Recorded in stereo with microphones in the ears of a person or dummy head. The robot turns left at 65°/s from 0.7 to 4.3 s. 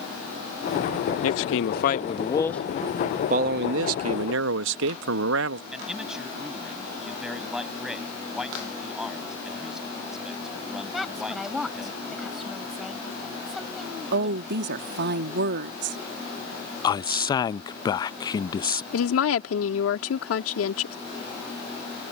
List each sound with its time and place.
1.2 s a man speaking: 100° left; by 5.6 s 100° right
5.7 s a man speaking: 5° left (ahead or behind)
10.9 s a woman speaking: 5° right (ahead or behind)
14.1 s a woman speaking: 65° right (ahead or behind)
16.8 s a man speaking: 20° left (ahead or behind)
18.9 s a woman speaking: 85° left